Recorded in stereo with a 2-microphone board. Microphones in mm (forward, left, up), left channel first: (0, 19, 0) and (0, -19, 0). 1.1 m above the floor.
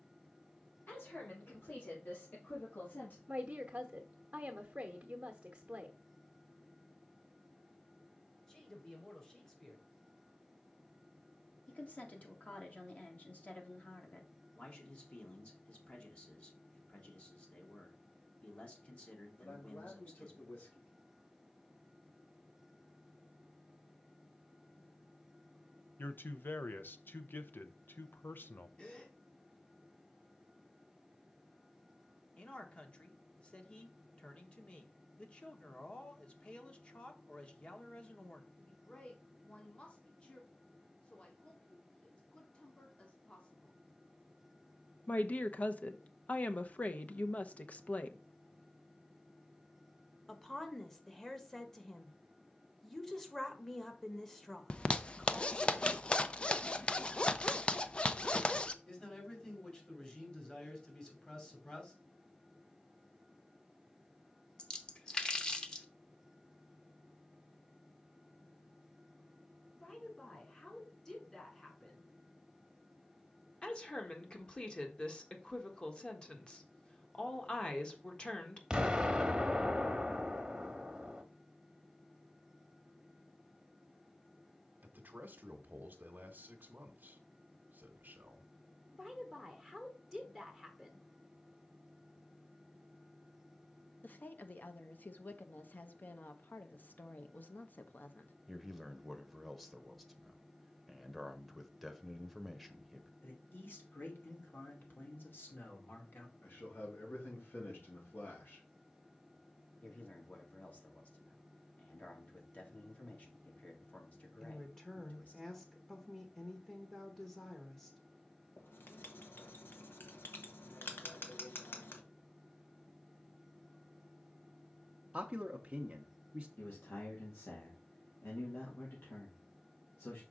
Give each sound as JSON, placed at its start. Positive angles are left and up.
{"t": 0.9, "sound": "a woman speaking", "side_deg": 75, "distance_m": 4.5}
{"t": 3.3, "sound": "a woman speaking", "side_deg": -40, "distance_m": 1.0}
{"t": 8.5, "sound": "a man speaking", "side_deg": 20, "distance_m": 3.0}
{"t": 11.7, "sound": "a woman speaking", "side_deg": 40, "distance_m": 1.8}
{"t": 14.6, "sound": "a man speaking", "side_deg": 45, "distance_m": 1.5}
{"t": 19.4, "sound": "a man speaking", "side_deg": 75, "distance_m": 2.5}
{"t": 26.0, "sound": "a man speaking", "side_deg": 60, "distance_m": 0.7}
{"t": 28.8, "sound": "a gasp", "side_deg": 25, "distance_m": 1.4}
{"t": 32.4, "sound": "a man speaking", "side_deg": 30, "distance_m": 1.2}
{"t": 38.6, "sound": "a woman speaking", "side_deg": 30, "distance_m": 1.5}
{"t": 45.1, "sound": "a woman speaking", "side_deg": 40, "distance_m": 0.7}
{"t": 50.3, "sound": "a woman speaking", "side_deg": 10, "distance_m": 1.2}
{"t": 54.7, "sound": "a zipper", "side_deg": 25, "distance_m": 0.5}
{"t": 58.9, "sound": "a man speaking", "side_deg": 25, "distance_m": 3.0}
{"t": 64.6, "sound": "a splash", "side_deg": 25, "distance_m": 0.8}
{"t": 69.8, "sound": "a woman speaking", "side_deg": 20, "distance_m": 3.0}
{"t": 73.6, "sound": "a woman speaking", "side_deg": 25, "distance_m": 1.4}
{"t": 78.7, "sound": "an explosion", "side_deg": -20, "distance_m": 1.1}
{"t": 84.8, "sound": "a man speaking", "side_deg": -65, "distance_m": 0.9}
{"t": 88.9, "sound": "a woman speaking", "side_deg": 10, "distance_m": 1.0}
{"t": 94.0, "sound": "a woman speaking", "side_deg": 50, "distance_m": 0.9}
{"t": 98.5, "sound": "a man speaking", "side_deg": 0, "distance_m": 1.1}
{"t": 103.2, "sound": "a man speaking", "side_deg": 65, "distance_m": 2.5}
{"t": 106.4, "sound": "a man speaking", "side_deg": 65, "distance_m": 3.0}
{"t": 109.8, "sound": "a man speaking", "side_deg": 45, "distance_m": 2.0}
{"t": 114.4, "sound": "a woman speaking", "side_deg": 25, "distance_m": 1.2}
{"t": 118.6, "sound": "writing", "side_deg": 75, "distance_m": 1.1}
{"t": 125.1, "sound": "a man speaking", "side_deg": -30, "distance_m": 0.7}
{"t": 126.6, "sound": "a man speaking", "side_deg": 75, "distance_m": 1.9}